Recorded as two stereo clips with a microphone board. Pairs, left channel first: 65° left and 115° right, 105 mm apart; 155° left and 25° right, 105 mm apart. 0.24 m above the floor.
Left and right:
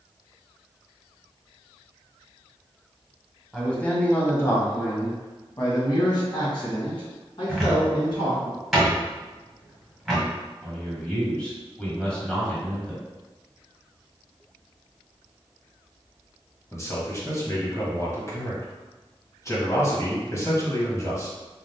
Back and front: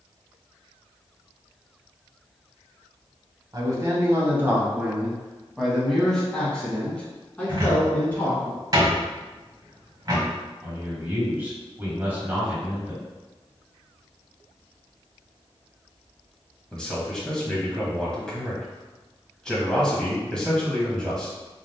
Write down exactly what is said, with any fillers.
I was standing on the dock when, by the merest accident, I fell in talk. On your views, we must not admit them. Unselfishness may become want of character. Generosity essentially unjust.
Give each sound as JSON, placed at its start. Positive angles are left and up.
{"t": 3.5, "sound": "a man speaking", "azimuth_deg": -10, "distance_m": 1.4}
{"t": 7.5, "sound": "a cupboard door", "azimuth_deg": -25, "distance_m": 1.5}
{"t": 10.6, "sound": "a man speaking", "azimuth_deg": 10, "distance_m": 1.5}
{"t": 16.7, "sound": "a man speaking", "azimuth_deg": 80, "distance_m": 1.3}